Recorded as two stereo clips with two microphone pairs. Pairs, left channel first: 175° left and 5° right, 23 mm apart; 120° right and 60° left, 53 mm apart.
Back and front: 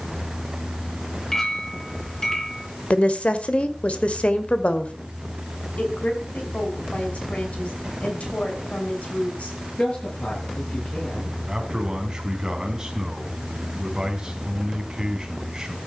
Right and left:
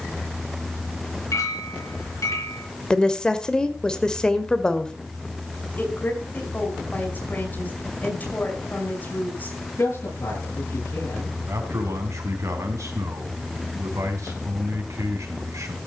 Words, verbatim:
The necessity was the same for both. It gripped the oak by its branches and tore it from its roots. Justify it if you can. After lunch, we got on snow, with ice only occasionally showing.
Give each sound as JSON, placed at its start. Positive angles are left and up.
{"t": 1.3, "sound": "a clink", "azimuth_deg": -120, "distance_m": 5.5}
{"t": 2.9, "sound": "a woman speaking", "azimuth_deg": 170, "distance_m": 1.7}
{"t": 5.8, "sound": "a woman speaking", "azimuth_deg": -175, "distance_m": 5.0}
{"t": 9.8, "sound": "a man speaking", "azimuth_deg": -150, "distance_m": 8.0}
{"t": 11.5, "sound": "a man speaking", "azimuth_deg": 55, "distance_m": 3.5}